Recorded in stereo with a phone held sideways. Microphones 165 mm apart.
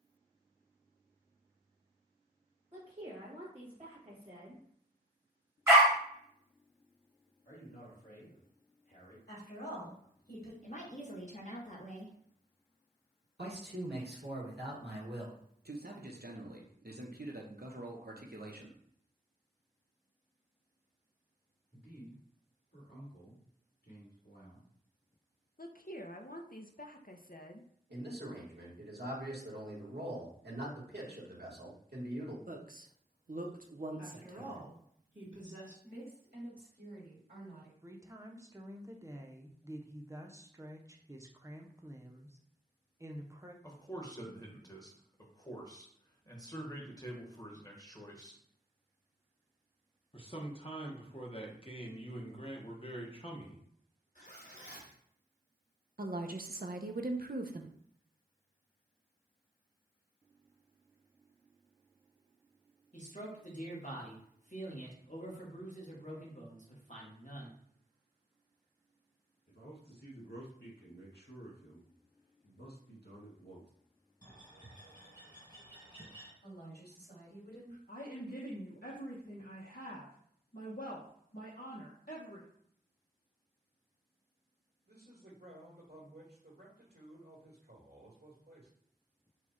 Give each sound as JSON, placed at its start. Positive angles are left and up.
{"t": 2.7, "sound": "a woman speaking", "side_deg": -35, "distance_m": 1.5}
{"t": 5.7, "sound": "a dog barking", "side_deg": -15, "distance_m": 1.3}
{"t": 7.5, "sound": "a man speaking", "side_deg": 50, "distance_m": 2.0}
{"t": 9.3, "sound": "a woman speaking", "side_deg": 70, "distance_m": 2.5}
{"t": 10.6, "sound": "a woman speaking", "side_deg": 50, "distance_m": 1.2}
{"t": 13.4, "sound": "a man speaking", "side_deg": -80, "distance_m": 1.9}
{"t": 15.7, "sound": "a man speaking", "side_deg": -70, "distance_m": 1.0}
{"t": 21.7, "sound": "a man speaking", "side_deg": 65, "distance_m": 2.0}
{"t": 25.6, "sound": "a woman speaking", "side_deg": 60, "distance_m": 0.5}
{"t": 27.9, "sound": "a man speaking", "side_deg": -80, "distance_m": 1.6}
{"t": 32.5, "sound": "a man speaking", "side_deg": -60, "distance_m": 0.7}
{"t": 34.0, "sound": "a woman speaking", "side_deg": -45, "distance_m": 1.6}
{"t": 35.8, "sound": "a woman speaking", "side_deg": -65, "distance_m": 1.9}
{"t": 37.8, "sound": "a woman speaking", "side_deg": -20, "distance_m": 0.7}
{"t": 43.6, "sound": "a man speaking", "side_deg": 25, "distance_m": 1.2}
{"t": 50.1, "sound": "a man speaking", "side_deg": 35, "distance_m": 1.0}
{"t": 54.1, "sound": "a zipper", "side_deg": 50, "distance_m": 2.0}
{"t": 56.0, "sound": "a woman speaking", "side_deg": -65, "distance_m": 0.6}
{"t": 62.9, "sound": "a man speaking", "side_deg": 50, "distance_m": 1.4}
{"t": 69.5, "sound": "a man speaking", "side_deg": 90, "distance_m": 1.7}
{"t": 74.2, "sound": "a bird", "side_deg": 25, "distance_m": 2.0}
{"t": 76.4, "sound": "a woman speaking", "side_deg": 70, "distance_m": 2.5}
{"t": 77.9, "sound": "a woman speaking", "side_deg": 75, "distance_m": 0.9}
{"t": 84.9, "sound": "a man speaking", "side_deg": -75, "distance_m": 1.7}